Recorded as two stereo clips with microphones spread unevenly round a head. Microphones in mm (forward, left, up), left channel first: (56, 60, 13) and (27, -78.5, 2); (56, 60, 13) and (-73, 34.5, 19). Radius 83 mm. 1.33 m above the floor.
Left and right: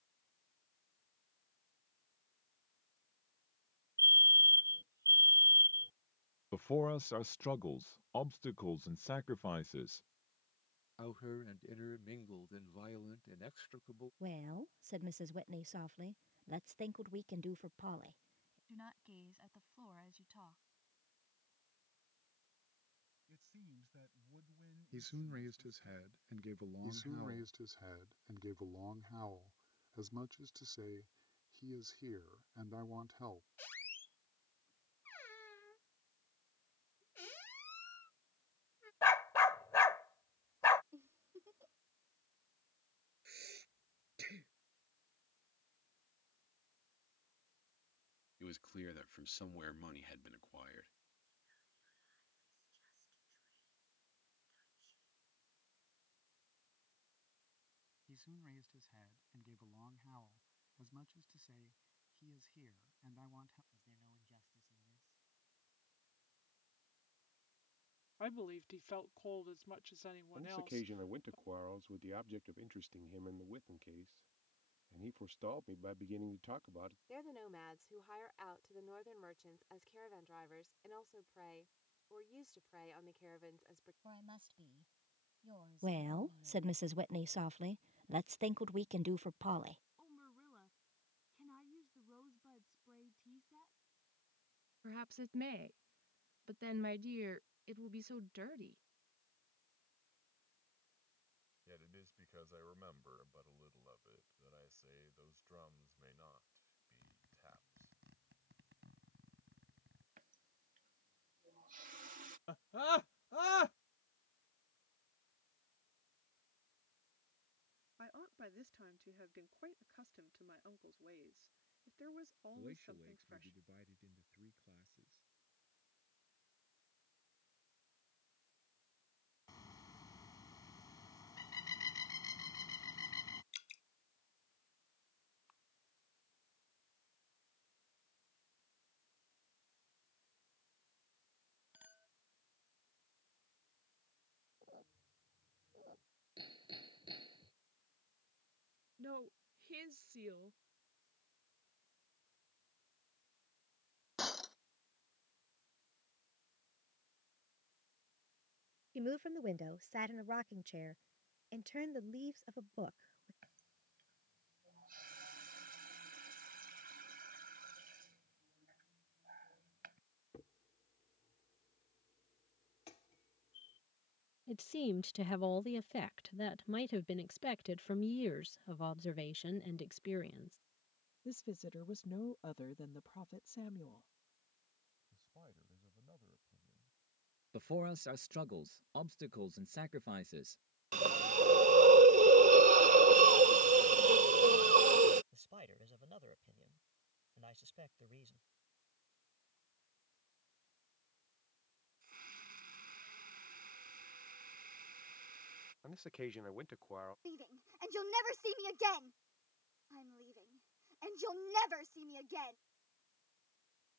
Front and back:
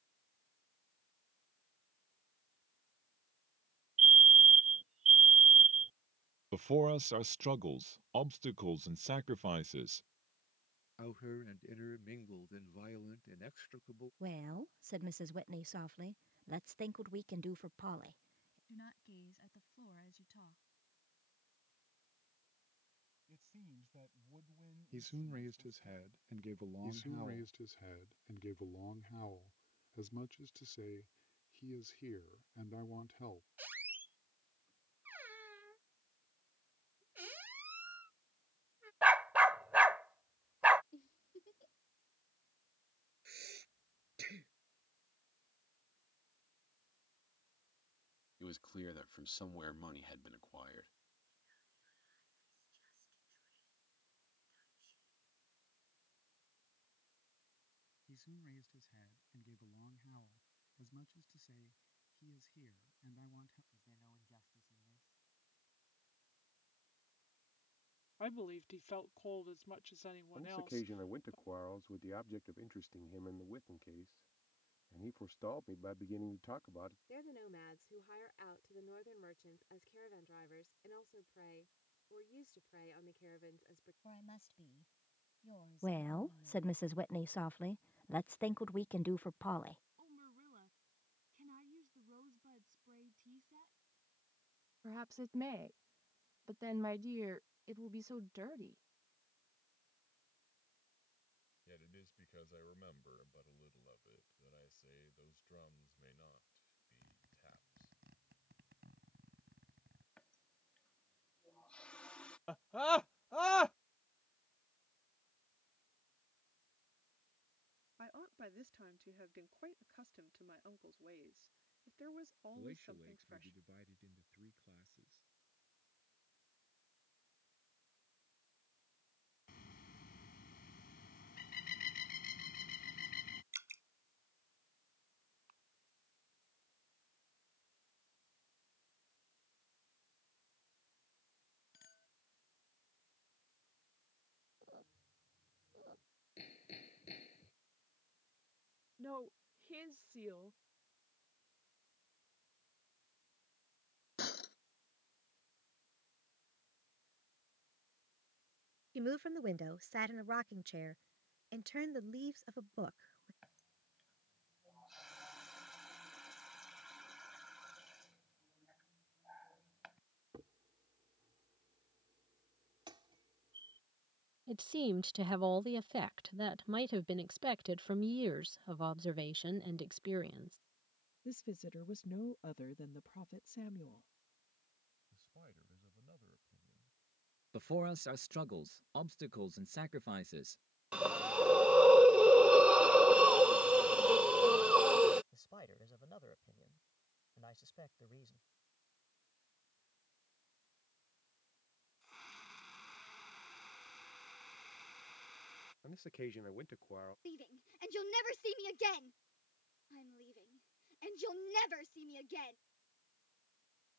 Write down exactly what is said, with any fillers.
Before us are struggles, obstacles, and sacrifices. Outer and inner mingled in violent, inextricable. Well, said Missus Whitney softly, let's think what we can do for Polly. Do not gaze at the floor as you talk. It seems that Woodwind... He soon raised his head and gave a long howl. He soon raised his head and gave a long howl, as much as to say, he is here, and I want help. It was clear that from somewhere money had been acquired. He soon raised his head and gave a long howl, as much as to say, he is here, and I want help. Is there no injustice in this? I believed he felt cold as much as anyone else. On this occasion I went to Quarles with the object of interesting him in the Witham case, and he forestalled me by beginning to talk about it. They're the nomads who hire out to the northern merchants as caravan drivers and also prey, or used to prey on the caravans as... For I must be yours. Well, said Missus Whitney softly, let's think what we can do for Polly. Oh, Marilla, can I use the rosebud spray tea set? Perhaps it may, but then, my dear, it will be so dirty. Yet it is because I remember but a little of it that I say those drums may not be tapped. Ah! Ah! Ah! I ought by this time to have been quite accustomed to my uncle's ways. If there was always Glacial something lakes fresh... Glacial lakes would be divided into three classes. No, his seal. He moved from the window, sat in a rocking chair, and turned the leaves of a book. With It seemed to have all the effect that might have been expected from years of observation and experience. This visitor was no other than the prophet Samuel. The spider is of another opinion. Before us are struggles, obstacles, and sacrifices. The spider is of another opinion, and I suspect the reason. On this occasion I went to Quarles. Leaving, and you'll never see me again! I'm leaving, and you'll never see me again!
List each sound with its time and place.
4.0 s a fire alarm: 165° right
6.5 s a man speaking: 160° left
11.0 s a man speaking: 25° left
14.2 s a woman speaking: 145° right
18.7 s a woman speaking: 20° right
23.3 s a man speaking: 115° right
24.9 s a man speaking: 120° right
26.8 s a man speaking: 40° right
33.6 s a squeak: 135° left
39.0 s a dog barking: 125° left
40.9 s a giggle: 30° right
43.2 s breathing: 140° right
48.4 s a man speaking: 65° left
51.2 s whispering: 135° right
58.1 s a man speaking: 20° right
63.7 s a man speaking: 65° right
68.2 s a woman speaking: 45° left
70.3 s a man speaking: 60° right
77.1 s a woman speaking: 15° right
84.0 s a woman speaking: 45° right
85.8 s a woman speaking: 65° right
90.0 s a woman speaking: 170° left
94.8 s a woman speaking: 95° right
101.7 s a man speaking: 30° right
107.0 s a zipper: 135° right
110.2 s a running tap: 75° right
112.5 s a scream: 95° left
118.0 s a woman speaking: 135° right
122.5 s a man speaking: 140° right
129.5 s a bird: 15° left
133.5 s dripping: 125° left
135.5 s a camera shutter: 170° left
141.7 s a clink: 25° right
144.6 s a squeak: 145° right
146.4 s hammering: 45° right
149.0 s a woman speaking: 90° right
154.2 s breaking glass: 10° right
158.9 s a woman speaking: 150° right
163.4 s a running tap: 80° right
170.3 s a crack: 135° left
174.5 s a woman speaking: 135° left
181.2 s a woman speaking: 25° left
185.1 s a man speaking: 170° right
187.5 s a man speaking: 140° right
190.9 s a hiss: 90° right
195.3 s a man speaking: 60° right
202.0 s a scream: 80° right
205.8 s a man speaking: 15° right
207.2 s a shout: 30° right